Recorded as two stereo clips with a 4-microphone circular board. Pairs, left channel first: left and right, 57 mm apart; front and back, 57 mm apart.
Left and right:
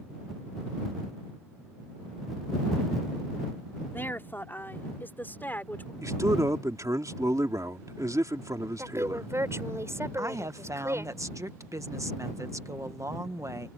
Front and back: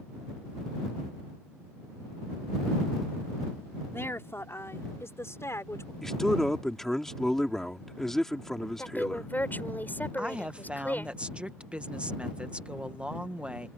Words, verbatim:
There, thought I, is the stag which... He stood up and turned slowly round, as if in front of his that tailor. They were virtually separated. I have found clear. that strict business methods go a long way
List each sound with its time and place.
3.9 s a woman speaking: 40° left; by 5.9 s 35° left
6.0 s a man speaking: 80° right
8.8 s a woman speaking: 55° right
10.2 s a woman speaking: 110° right